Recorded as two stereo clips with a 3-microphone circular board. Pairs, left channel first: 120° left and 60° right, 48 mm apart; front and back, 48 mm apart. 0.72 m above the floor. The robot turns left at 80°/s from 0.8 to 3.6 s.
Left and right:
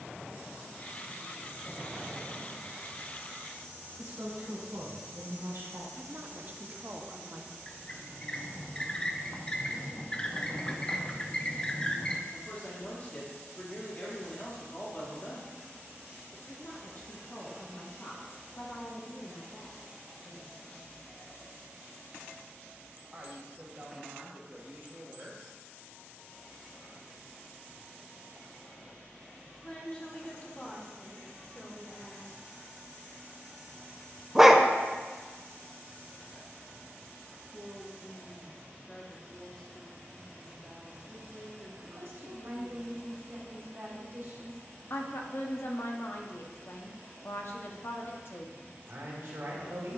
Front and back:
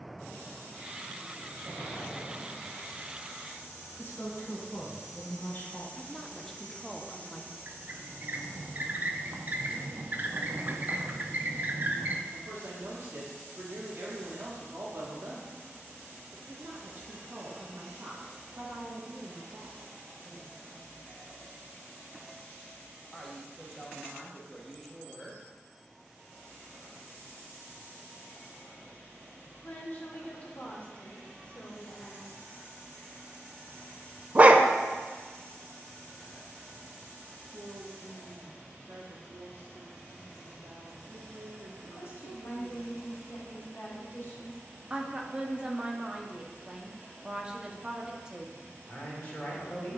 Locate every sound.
4.0 s a woman speaking: 45° right, 1.9 m
6.0 s a woman speaking: 75° right, 0.7 m
7.7 s a squeak: straight behind, 0.5 m
12.3 s a man speaking: 170° left, 1.2 m
16.4 s a woman speaking: 140° left, 1.0 m
23.1 s a woman speaking: 80° right, 1.2 m
29.6 s a woman speaking: 55° left, 1.7 m
34.4 s a dog barking: 135° right, 0.5 m
37.5 s a woman speaking: 165° right, 1.1 m
41.8 s a woman speaking: 40° right, 3 m
44.9 s a woman speaking: 110° left, 0.8 m
48.9 s a man speaking: 60° right, 2 m